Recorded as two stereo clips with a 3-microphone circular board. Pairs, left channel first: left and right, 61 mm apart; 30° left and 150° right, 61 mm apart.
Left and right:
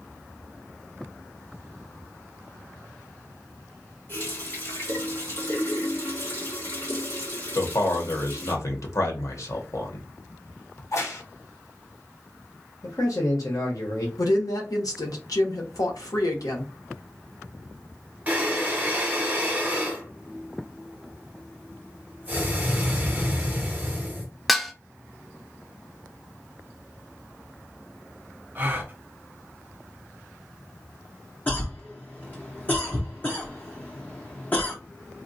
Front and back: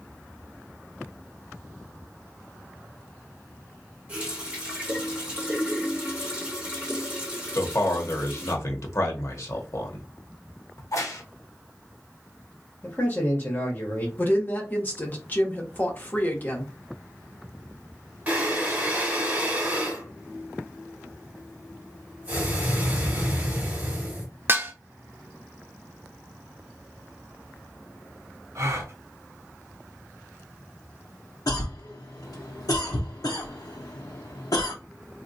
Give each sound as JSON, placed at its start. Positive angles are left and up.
{"t": 4.1, "sound": "a running tap", "azimuth_deg": 135, "distance_m": 2.5}
{"t": 7.5, "sound": "a man speaking", "azimuth_deg": 65, "distance_m": 0.9}
{"t": 10.8, "sound": "a crack", "azimuth_deg": 60, "distance_m": 0.8}
{"t": 12.8, "sound": "a man speaking", "azimuth_deg": 85, "distance_m": 1.1}
{"t": 14.2, "sound": "a woman speaking", "azimuth_deg": 90, "distance_m": 1.0}
{"t": 18.3, "sound": "breathing", "azimuth_deg": -125, "distance_m": 1.3}
{"t": 24.5, "sound": "dishes clattering", "azimuth_deg": 180, "distance_m": 0.5}
{"t": 28.6, "sound": "a gasp", "azimuth_deg": -140, "distance_m": 0.7}
{"t": 31.5, "sound": "a cough", "azimuth_deg": 25, "distance_m": 0.6}